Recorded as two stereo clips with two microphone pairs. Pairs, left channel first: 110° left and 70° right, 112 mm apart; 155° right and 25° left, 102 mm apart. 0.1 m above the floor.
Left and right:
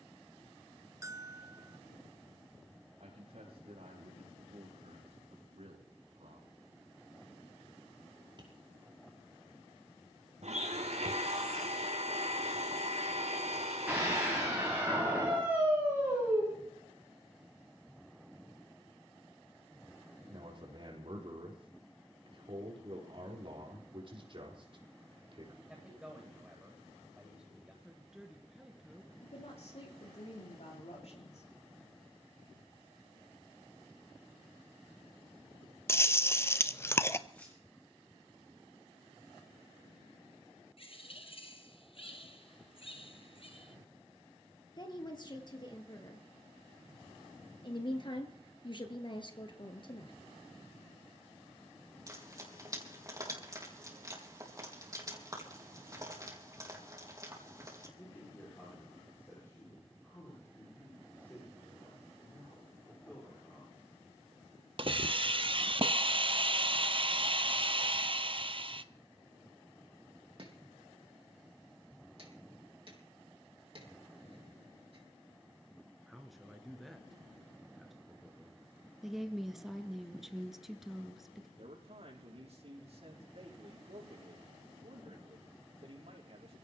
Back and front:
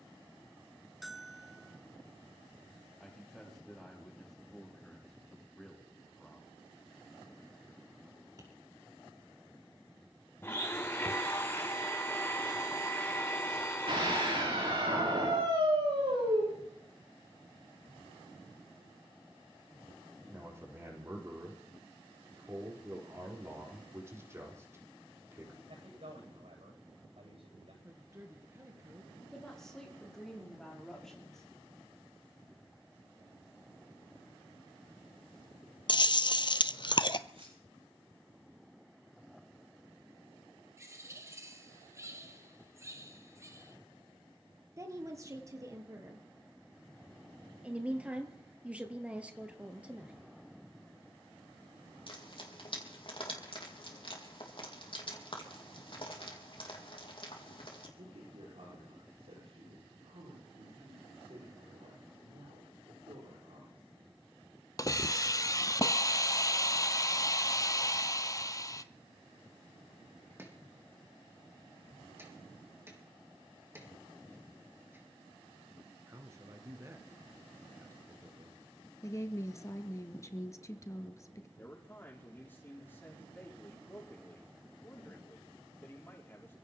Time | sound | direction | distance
1.0 | a bell | 65° right | 0.7 m
3.0 | a man speaking | 65° right | 6.5 m
8.4 | tapping | 25° right | 5 m
10.4 | a blender | 85° right | 1.4 m
13.9 | a scream | 5° left | 6 m
20.3 | a man speaking | 35° right | 5 m
25.7 | a man speaking | 15° left | 9 m
27.8 | a woman speaking | 15° left | 1.8 m
29.2 | a woman speaking | 120° left | 6 m
35.9 | chewing | 175° left | 0.6 m
37.3 | keys jangling | 35° left | 6.5 m
40.8 | a bird | 85° left | 1.6 m
44.8 | a woman speaking | 75° left | 2 m
47.6 | a woman speaking | 100° left | 1.7 m
52.1 | frying | 130° right | 3.5 m
58.0 | a man speaking | 45° left | 9.5 m
64.8 | a hiss | 105° right | 0.7 m
70.4 | chopping | 40° right | 4 m
76.1 | a man speaking | 20° left | 1.2 m
79.0 | a woman speaking | 155° right | 1.2 m
81.6 | a man speaking | 85° right | 5.5 m